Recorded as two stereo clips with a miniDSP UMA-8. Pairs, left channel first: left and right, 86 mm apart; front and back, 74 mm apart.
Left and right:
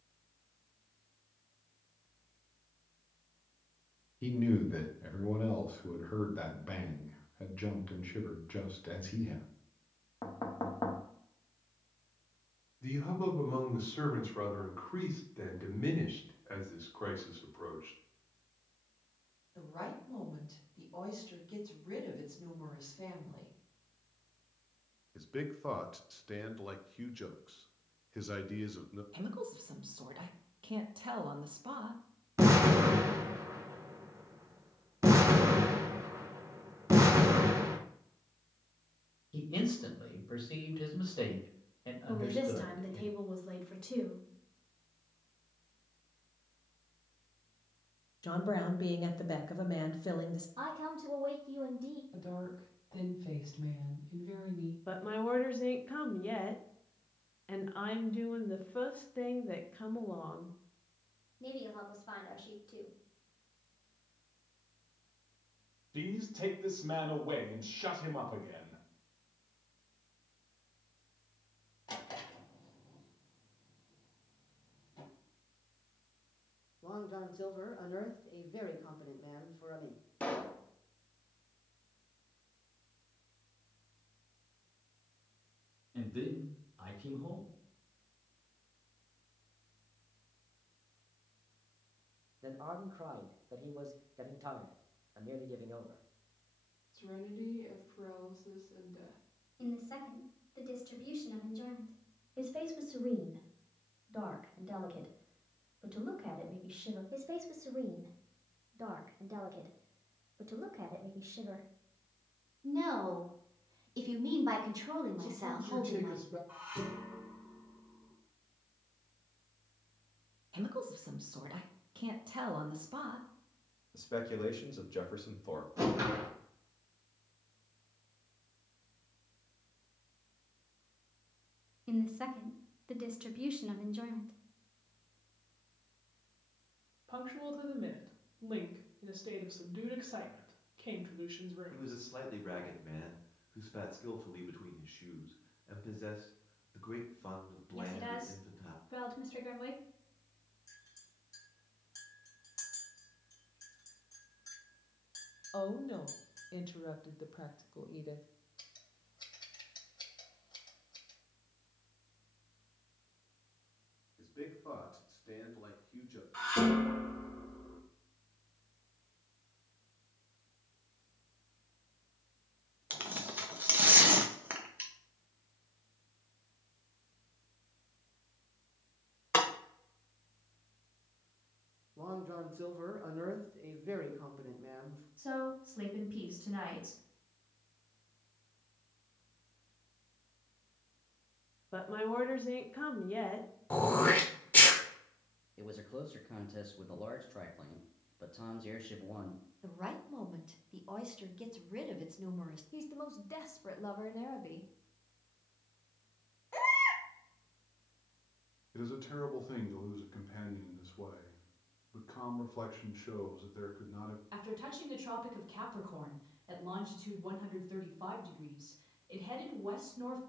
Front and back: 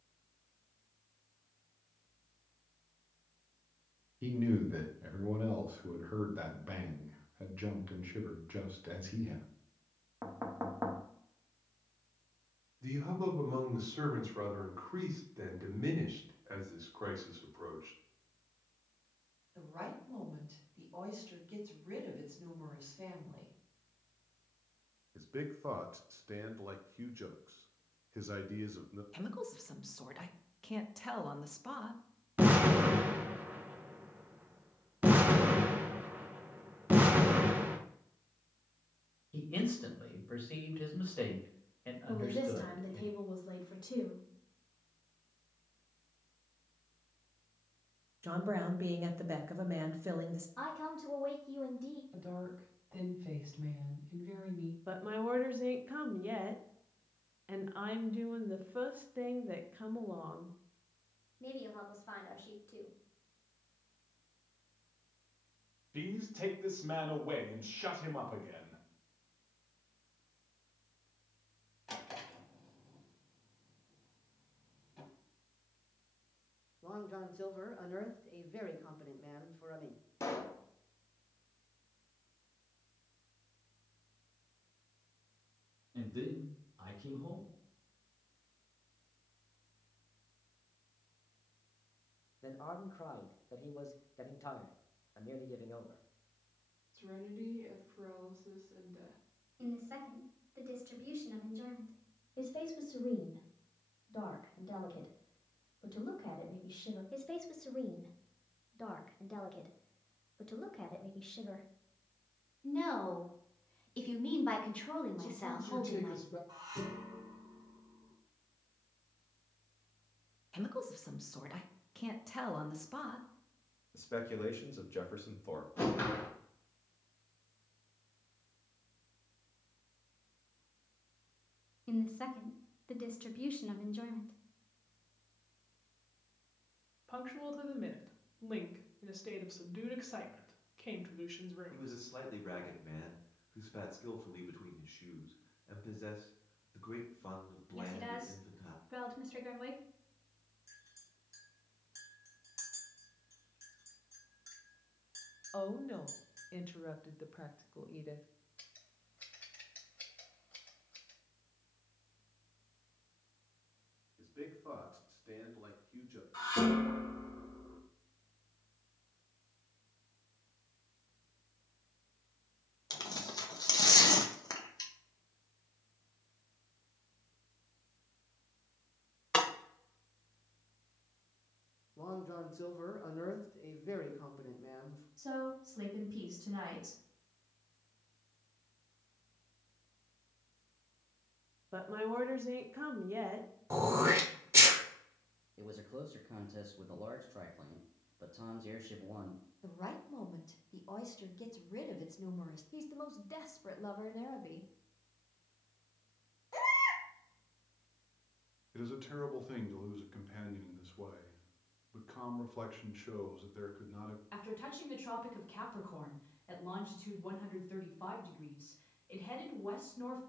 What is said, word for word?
He knew that everyone else who had heard that bang had jumped and shivered just as he had. The hubbub among the servants rather increased than diminished as this crisis approached. The right moment, the oyster gets rid of its numerous family. His big thoughts stand like huge oaks. His ideas of no- chemicals of some sort. I can't tell on the spot. He instantly perceived his mistake and Only understood. This time the it. table was laid for two. John Brown being at the beck of a man filling the... I come to awake you indeed. A dark, thin-faced man in very neat... But my orders ain't come yet, and I'm doing the first thing that come along. Maybe you'll help us find our sheep, too. Please take this man away and shut him up again. Long John Silver unearthed a very competent man for a mate. And then I came home. Then Arden cried that he was getting tired and nearly giving over. Serenity of paralysis and death. In the second, the distribution of enjoyment. His face was serene, dark and delicate, but to look at it made me shiver. His face was serene, dark and delicate, but to look at it made me shiver. No, if you mean by controlling myself, holding my... Chemicals of some sort. I can't tell on the spot. The Speculations of Jefferson Thorpe. In the second, the distribution of enjoyment. Punctual to the minute, Link, in a state of subdued excitement, came to Lucian's room. He was a slightly ragged man who spat skillfully between his shoes and possessed the great fund of bland yes, and infantile... growled Mister Grimley. Oh no, interrupted the practical Edith. His big thoughts stand like huge oaks. Long John Silver unearthed a very competent man. So, sleep in peace tonight. But my orders ain't come yet. It was a closer contest with the large triplane, but Tom's airship won. The right moment, the oyster gets rid of its numerous... He's the most desperate lover in Araby. It is a terrible thing to lose a companion in this way, but calm reflection shows that there could not have... After touching the Tropic of Capricorn at longitude one hundred thirty-five degrees, it headed west-north...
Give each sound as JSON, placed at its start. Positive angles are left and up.
{"t": 4.2, "sound": "a man speaking", "azimuth_deg": 145, "distance_m": 0.9}
{"t": 10.2, "sound": "knocking", "azimuth_deg": 125, "distance_m": 0.7}
{"t": 12.8, "sound": "a man speaking", "azimuth_deg": 150, "distance_m": 1.5}
{"t": 19.6, "sound": "a woman speaking", "azimuth_deg": 115, "distance_m": 2.0}
{"t": 25.1, "sound": "a man speaking", "azimuth_deg": -175, "distance_m": 0.6}
{"t": 29.1, "sound": "a woman speaking", "azimuth_deg": -85, "distance_m": 0.6}
{"t": 32.4, "sound": "an explosion", "azimuth_deg": -125, "distance_m": 0.6}
{"t": 39.3, "sound": "a man speaking", "azimuth_deg": 60, "distance_m": 1.4}
{"t": 42.1, "sound": "a woman speaking", "azimuth_deg": 10, "distance_m": 1.6}
{"t": 48.2, "sound": "a woman speaking", "azimuth_deg": 130, "distance_m": 0.7}
{"t": 50.6, "sound": "a woman speaking", "azimuth_deg": -80, "distance_m": 1.0}
{"t": 52.1, "sound": "a woman speaking", "azimuth_deg": 120, "distance_m": 1.9}
{"t": 54.9, "sound": "a woman speaking", "azimuth_deg": 145, "distance_m": 0.6}
{"t": 61.4, "sound": "a woman speaking", "azimuth_deg": 50, "distance_m": 1.1}
{"t": 65.9, "sound": "a man speaking", "azimuth_deg": -120, "distance_m": 1.3}
{"t": 71.9, "sound": "a drawer", "azimuth_deg": 90, "distance_m": 1.4}
{"t": 76.8, "sound": "a man speaking", "azimuth_deg": 70, "distance_m": 0.8}
{"t": 80.2, "sound": "a pop", "azimuth_deg": 25, "distance_m": 0.6}
{"t": 85.9, "sound": "a man speaking", "azimuth_deg": -170, "distance_m": 1.9}
{"t": 92.4, "sound": "a man speaking", "azimuth_deg": -45, "distance_m": 0.8}
{"t": 96.9, "sound": "a woman speaking", "azimuth_deg": 125, "distance_m": 1.8}
{"t": 99.6, "sound": "a woman speaking", "azimuth_deg": 125, "distance_m": 1.9}
{"t": 102.4, "sound": "a woman speaking", "azimuth_deg": -10, "distance_m": 1.5}
{"t": 107.1, "sound": "a woman speaking", "azimuth_deg": -80, "distance_m": 0.8}
{"t": 112.6, "sound": "a woman speaking", "azimuth_deg": -70, "distance_m": 1.1}
{"t": 115.2, "sound": "a woman speaking", "azimuth_deg": -20, "distance_m": 0.9}
{"t": 116.5, "sound": "dishes clattering", "azimuth_deg": -160, "distance_m": 2.0}
{"t": 120.5, "sound": "a woman speaking", "azimuth_deg": -85, "distance_m": 0.6}
{"t": 123.9, "sound": "a man speaking", "azimuth_deg": 55, "distance_m": 0.9}
{"t": 125.8, "sound": "a whoosh", "azimuth_deg": -50, "distance_m": 1.3}
{"t": 131.9, "sound": "a woman speaking", "azimuth_deg": -35, "distance_m": 0.6}
{"t": 137.1, "sound": "a woman speaking", "azimuth_deg": -90, "distance_m": 1.1}
{"t": 141.7, "sound": "a man speaking", "azimuth_deg": 30, "distance_m": 0.8}
{"t": 147.7, "sound": "a woman speaking", "azimuth_deg": 105, "distance_m": 1.7}
{"t": 150.7, "sound": "a clink", "azimuth_deg": 135, "distance_m": 1.2}
{"t": 155.5, "sound": "a woman speaking", "azimuth_deg": 65, "distance_m": 0.5}
{"t": 158.6, "sound": "scissors", "azimuth_deg": 65, "distance_m": 0.6}
{"t": 164.2, "sound": "a man speaking", "azimuth_deg": 130, "distance_m": 1.9}
{"t": 166.3, "sound": "dishes clattering", "azimuth_deg": 10, "distance_m": 1.7}
{"t": 172.9, "sound": "tearing paper", "azimuth_deg": -25, "distance_m": 0.6}
{"t": 179.3, "sound": "breaking glass", "azimuth_deg": 65, "distance_m": 0.8}
{"t": 182.0, "sound": "a man speaking", "azimuth_deg": -35, "distance_m": 0.9}
{"t": 185.2, "sound": "a woman speaking", "azimuth_deg": -160, "distance_m": 2.0}
{"t": 191.7, "sound": "a woman speaking", "azimuth_deg": 150, "distance_m": 0.6}
{"t": 193.7, "sound": "throat clearing", "azimuth_deg": 150, "distance_m": 0.8}
{"t": 195.6, "sound": "a man speaking", "azimuth_deg": 170, "distance_m": 0.6}
{"t": 199.6, "sound": "a woman speaking", "azimuth_deg": -10, "distance_m": 0.7}
{"t": 202.7, "sound": "a woman speaking", "azimuth_deg": 40, "distance_m": 0.6}
{"t": 206.5, "sound": "a baby crying", "azimuth_deg": 25, "distance_m": 1.8}
{"t": 208.7, "sound": "a man speaking", "azimuth_deg": 95, "distance_m": 0.9}
{"t": 214.3, "sound": "a woman speaking", "azimuth_deg": -65, "distance_m": 1.8}